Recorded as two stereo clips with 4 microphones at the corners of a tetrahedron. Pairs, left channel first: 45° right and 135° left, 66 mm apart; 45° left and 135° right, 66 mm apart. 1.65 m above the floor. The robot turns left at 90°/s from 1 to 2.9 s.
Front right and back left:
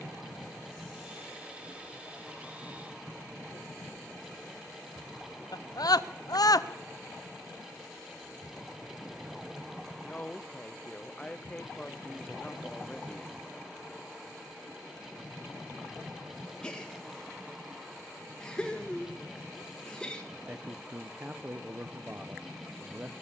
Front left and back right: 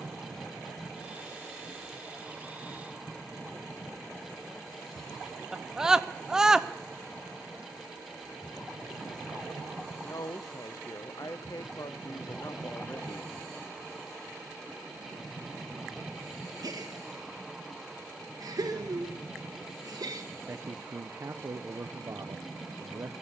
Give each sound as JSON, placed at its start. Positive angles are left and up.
{"t": 5.5, "sound": "a scream", "azimuth_deg": -55, "distance_m": 0.8}
{"t": 10.0, "sound": "a woman speaking", "azimuth_deg": 25, "distance_m": 0.7}
{"t": 16.6, "sound": "a gasp", "azimuth_deg": -125, "distance_m": 1.8}
{"t": 20.5, "sound": "a man speaking", "azimuth_deg": -170, "distance_m": 0.7}